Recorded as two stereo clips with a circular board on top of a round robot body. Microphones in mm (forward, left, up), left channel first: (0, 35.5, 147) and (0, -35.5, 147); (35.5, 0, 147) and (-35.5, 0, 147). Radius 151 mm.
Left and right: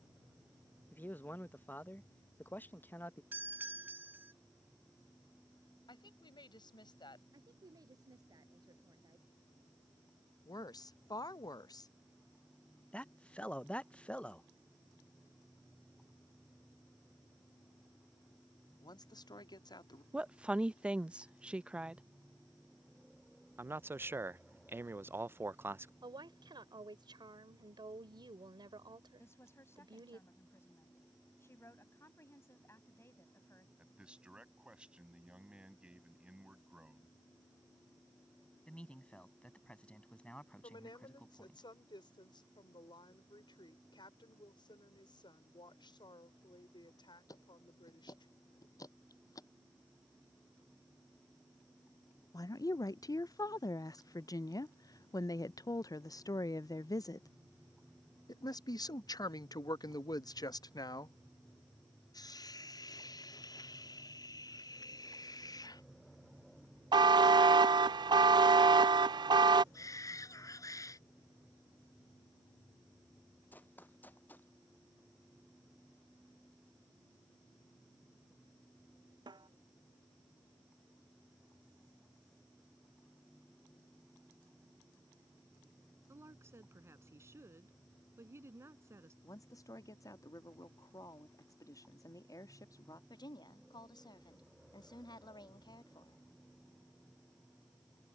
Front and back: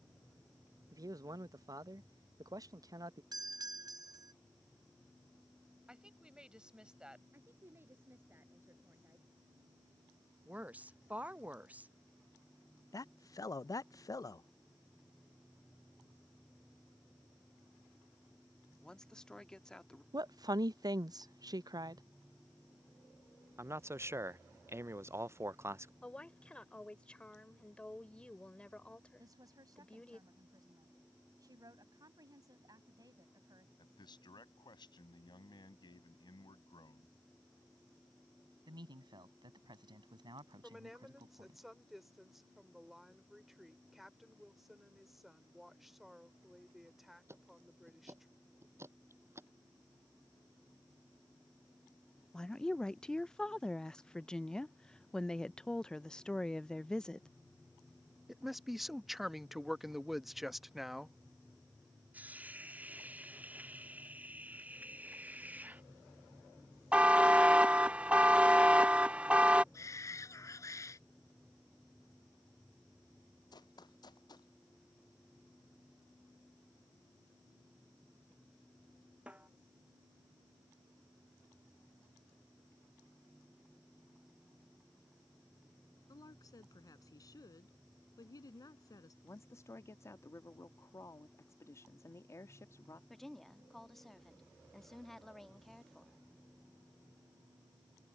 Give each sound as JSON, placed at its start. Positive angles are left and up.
{"t": 0.9, "sound": "a man speaking", "azimuth_deg": 150}
{"t": 3.3, "sound": "a doorbell", "azimuth_deg": -155}
{"t": 5.9, "sound": "a woman speaking", "azimuth_deg": 100}
{"t": 7.3, "sound": "a woman speaking", "azimuth_deg": -120}
{"t": 10.4, "sound": "a woman speaking", "azimuth_deg": 110}
{"t": 12.9, "sound": "a man speaking", "azimuth_deg": 20}
{"t": 18.8, "sound": "a woman speaking", "azimuth_deg": 80}
{"t": 20.1, "sound": "a woman speaking", "azimuth_deg": -165}
{"t": 23.6, "sound": "a man speaking", "azimuth_deg": -140}
{"t": 26.0, "sound": "a woman speaking", "azimuth_deg": -75}
{"t": 29.2, "sound": "a woman speaking", "azimuth_deg": 145}
{"t": 33.8, "sound": "a man speaking", "azimuth_deg": -15}
{"t": 38.7, "sound": "a man speaking", "azimuth_deg": 165}
{"t": 40.6, "sound": "a woman speaking", "azimuth_deg": 95}
{"t": 47.3, "sound": "ticking", "azimuth_deg": 125}
{"t": 52.3, "sound": "a woman speaking", "azimuth_deg": 80}
{"t": 58.3, "sound": "a man speaking", "azimuth_deg": 95}
{"t": 62.1, "sound": "a hiss", "azimuth_deg": 115}
{"t": 66.9, "sound": "a buzzer", "azimuth_deg": -105}
{"t": 69.7, "sound": "a shout", "azimuth_deg": 50}
{"t": 73.5, "sound": "running footsteps", "azimuth_deg": 25}
{"t": 79.3, "sound": "a snare drum", "azimuth_deg": -105}
{"t": 86.1, "sound": "a woman speaking", "azimuth_deg": -35}
{"t": 89.2, "sound": "a woman speaking", "azimuth_deg": 50}
{"t": 93.1, "sound": "a woman speaking", "azimuth_deg": 85}